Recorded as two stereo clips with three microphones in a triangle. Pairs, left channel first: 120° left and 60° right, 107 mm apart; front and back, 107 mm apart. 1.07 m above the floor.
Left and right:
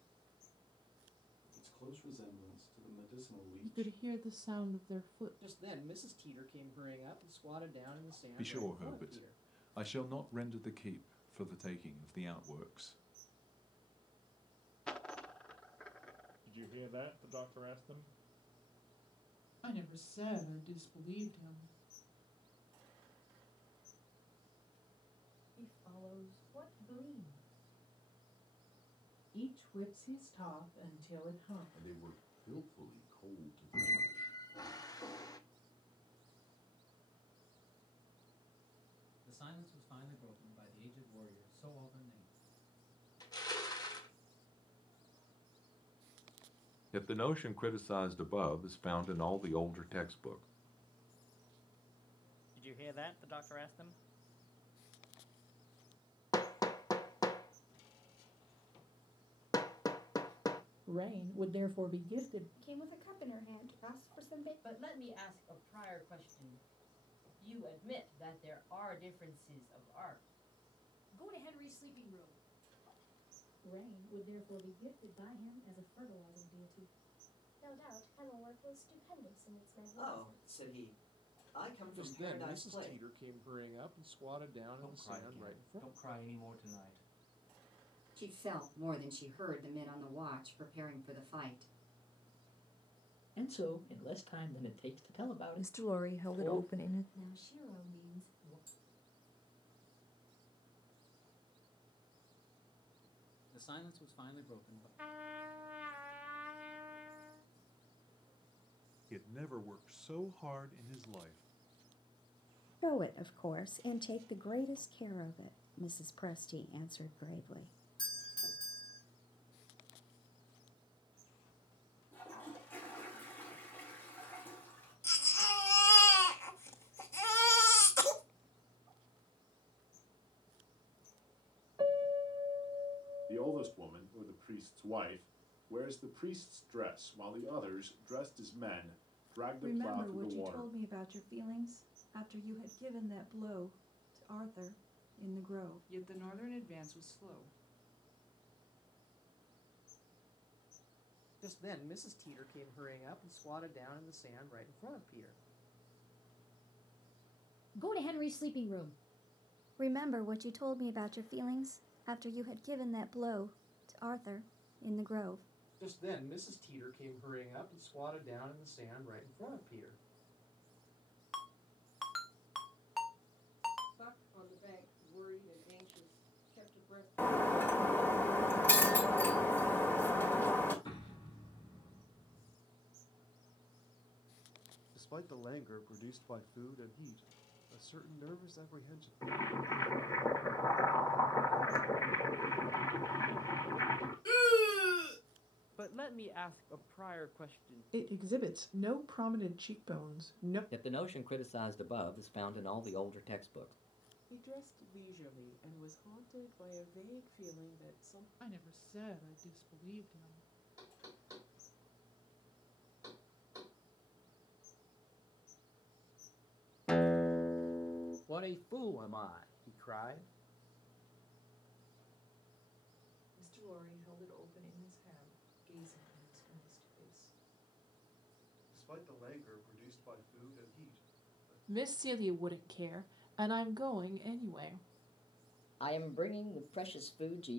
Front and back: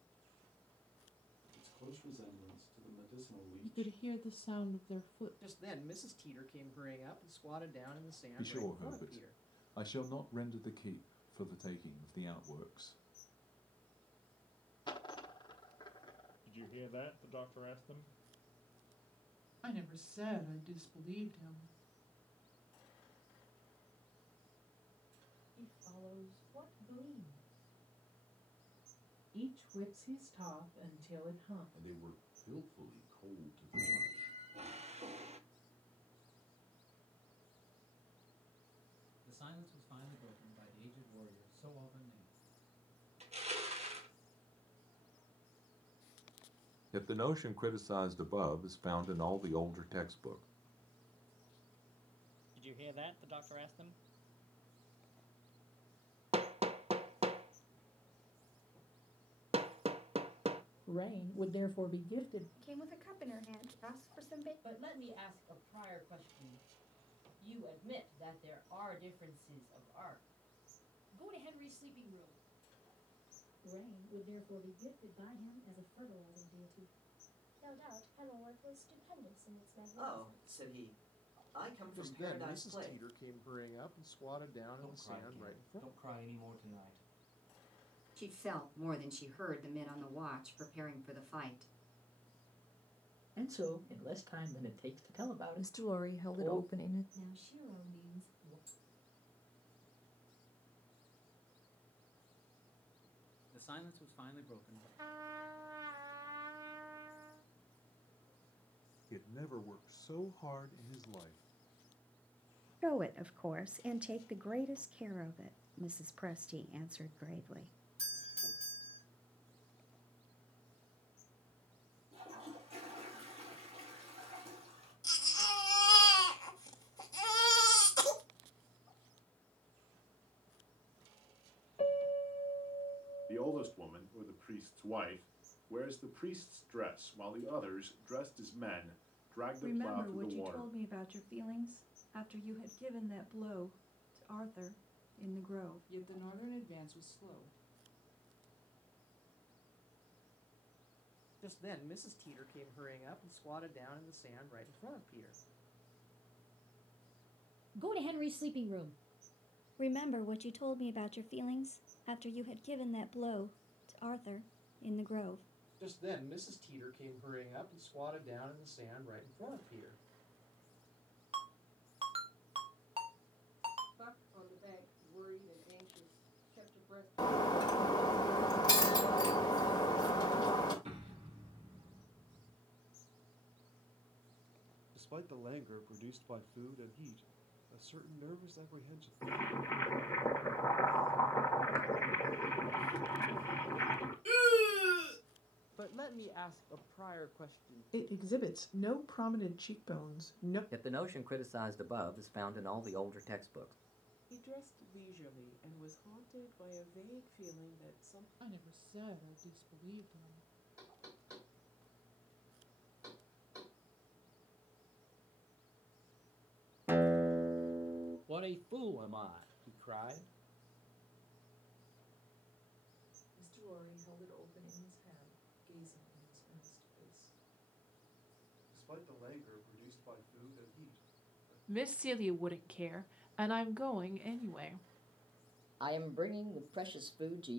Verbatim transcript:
Its close resemblance to the medicinal leech. You could hear the sound of their foot. Just then, Missus Teeter came hurrying up and squatted down in the sand. Be sure, Herbert, I shall not render the keep for the taking of the outworks. Did you hear that? The doctor asked them. I never said I disbelieved him. He follows what gleams. Each whips his top until it hums. And they were filthily cold to the touch. The silence was finally broken by the aged warrior so often named. Yet the notion criticized above is found in all the older textbooks. Did you hear that? The doctor asked them. Rain would therefore be gifted. Came with a cup in her hand, asked for some bait. But let me ask a prior question. You admit that there are differences of art. Go to Henry's sleeping room. Rain would therefore be gifted by him as a fertilizing deity. No doubt, Emma was stupendous in its magnificence. Oh, said he. I come from Just Paradise then, Missus Play. Teeter came hurrying up and squatted down Don't in the sand again. right in front. Don't cry any more tonight. She felt more than she heard the men on the watch preparing for the fight. And so, in less time than it takes to tell about it, Mister Lorry held it oh. open in it. Now Shiro means what? The silence was finally broken. He had never worked so hard in his life. Throw it, of course, and take the greatest care of it, Missus Presti answered gravely. The oldest woman, or the priest's wife, wears the priest's dress, while the others, dressed as men, drag the Remember plow through the water. Remember what you told me about your feelings after you had given that blow to Arthur in the grove. Yet the northern advance was slow. Just then, Missus Teeter came hurrying up and squatted down in the sand right in front of Peter. Go to Henry's sleeping room. Remember what you told me about your feelings after you had given that blow to Arthur in the grove. Just then, Missus Teeter came hurrying up and squatted down in the sand right in front of Peter. Buck on the bank, worried and anxious, kept her breath. Despite the languor produced by food and heat, a certain nervous apprehension. But let me ask a prior question. It exhibits no prominent cheekbones, no... Yet the notion criticized above is found in all the older textbooks. He dressed leisurely and was haunted by a vague feeling that some... I never said I disbelieved him. What a fool am I, he cried. Mister Lorry held it open in his hand, gazing in his earnest face. Despite the languor produced by food and heat. Miss Celia wouldn't care, and I'm going anyway. I am bringing the precious food to you.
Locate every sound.
1.5 s a man speaking: 160° left, 4 m
3.6 s a woman speaking: 15° right, 0.6 m
5.4 s a man speaking: 90° right, 1.3 m
8.4 s a man speaking: 30° left, 0.9 m
14.9 s a dropped coin: 40° left, 0.9 m
16.5 s a man speaking: 20° right, 0.7 m
19.6 s a woman speaking: 100° left, 2 m
25.6 s a woman speaking: 170° right, 4 m
29.3 s a woman speaking: 160° left, 2 m
31.7 s a man speaking: 160° left, 3.5 m
33.7 s a squeak: 175° left, 0.8 m
39.2 s a man speaking: 155° right, 5 m
43.2 s crushing: 175° left, 1.3 m
46.9 s a man speaking: 170° right, 0.7 m
52.6 s a man speaking: 170° right, 0.6 m
56.3 s hammering: 170° left, 0.6 m
60.9 s a woman speaking: 35° right, 1.1 m
62.6 s a woman speaking: 85° left, 1.9 m
64.6 s a man speaking: 155° right, 5 m
71.1 s a woman speaking: straight behind, 2 m
73.6 s a woman speaking: 170° left, 4 m
77.6 s a woman speaking: straight behind, 5 m
80.0 s a man speaking: 145° left, 4 m
82.0 s a man speaking: 45° right, 0.7 m
84.8 s a man speaking: 165° right, 5.5 m
88.2 s a woman speaking: 100° right, 3.5 m
93.4 s a man speaking: 125° left, 1.7 m
95.6 s a woman speaking: 55° left, 0.8 m
97.1 s a woman speaking: 175° left, 3 m
98.7 s tapping: 160° left, 2.5 m
103.5 s a man speaking: 75° left, 1.2 m
105.0 s a trumpet: 130° right, 1.0 m
109.1 s a man speaking: 25° left, 0.8 m
112.8 s a woman speaking: 105° left, 0.7 m
118.0 s a doorbell: 165° left, 3 m
122.1 s a toilet flushing: 170° right, 2 m
125.0 s a baby crying: 55° left, 1.3 m
131.8 s a piano: 10° right, 0.6 m
133.3 s a man speaking: 105° right, 2 m
139.6 s a woman speaking: 105° right, 0.9 m
145.9 s a woman speaking: 40° left, 1.7 m
151.4 s a man speaking: 65° left, 0.9 m
157.8 s a woman speaking: 165° left, 0.6 m
159.8 s a woman speaking: straight ahead, 0.5 m
165.8 s a man speaking: 175° right, 5 m
171.3 s a ringtone: 150° right, 1.3 m
174.0 s a woman speaking: 140° left, 3 m
177.2 s breaking glass: 50° left, 1.7 m
180.8 s an explosion: 165° left, 3.5 m
184.9 s a man speaking: 165° left, 0.7 m
189.2 s boiling: 65° left, 1.7 m
194.2 s a scream: 170° left, 3.5 m
195.8 s a man speaking: 50° left, 0.6 m
197.9 s a woman speaking: 35° right, 0.8 m
200.7 s a man speaking: 115° left, 0.8 m
204.3 s a woman speaking: 65° left, 1.4 m
208.4 s a woman speaking: 160° right, 1.0 m
210.8 s knocking: 120° right, 3.5 m
216.9 s a guitar: 170° right, 0.7 m
218.3 s a man speaking: 175° left, 0.8 m
223.4 s a woman speaking: 140° right, 3.5 m
228.7 s a man speaking: 140° right, 3.5 m
231.7 s a woman speaking: 100° right, 0.9 m
235.8 s a man speaking: 140° left, 1.1 m